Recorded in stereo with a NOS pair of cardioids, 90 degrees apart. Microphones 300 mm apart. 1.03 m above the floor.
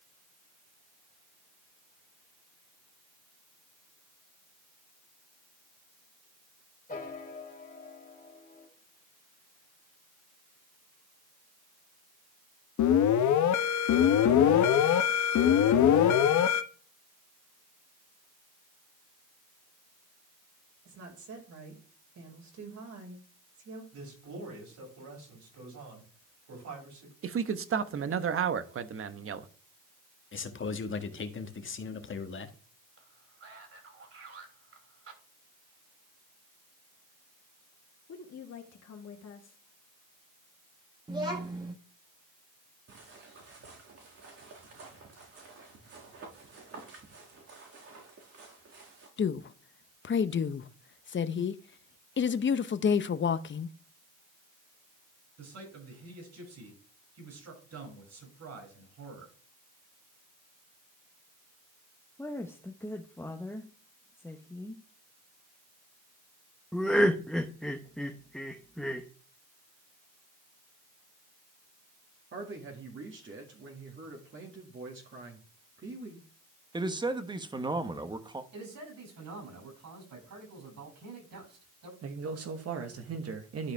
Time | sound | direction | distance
6.9 | a piano | 25° left | 2 m
12.8 | an alarm | 70° left | 0.9 m
20.9 | a woman speaking | 65° right | 5 m
23.9 | a man speaking | 65° right | 7 m
27.2 | a man speaking | 45° right | 1.1 m
30.3 | a man speaking | 40° left | 1.6 m
33.0 | a man speaking | 50° right | 4.5 m
38.1 | a woman speaking | 55° left | 1.8 m
41.1 | a child speaking | 15° right | 1.1 m
42.9 | footsteps | 50° right | 4 m
49.2 | a woman speaking | 40° left | 0.8 m
55.4 | a man speaking | 60° right | 6.5 m
62.2 | a woman speaking | 10° left | 1.0 m
66.7 | laughter | straight ahead | 0.9 m
72.3 | a man speaking | 40° right | 2 m
76.7 | a man speaking | 15° right | 1.2 m
78.5 | a man speaking | 65° right | 7 m
82.0 | a man speaking | 55° right | 1.3 m